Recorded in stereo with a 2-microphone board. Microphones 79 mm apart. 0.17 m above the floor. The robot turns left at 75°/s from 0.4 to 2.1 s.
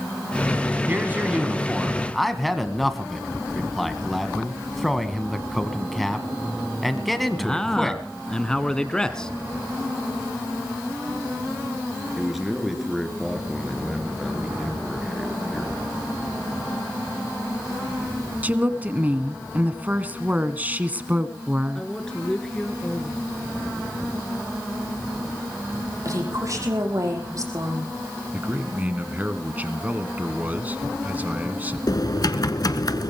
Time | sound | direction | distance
0.9 | a man speaking | 25° right (ahead or behind) | 1.6 m
7.4 | a man speaking | 10° left (ahead or behind) | 1.3 m
12.2 | a man speaking | centre (ahead or behind) | 3 m
18.4 | a woman speaking | 20° right (ahead or behind) | 1.6 m
21.8 | a woman speaking | 10° left (ahead or behind) | 2.5 m
26.1 | a woman speaking | 45° right (ahead or behind) | 6 m
28.3 | a man speaking | 20° right (ahead or behind) | 1.6 m
31.9 | typing on a keyboard | 55° left (ahead or behind) | 1.2 m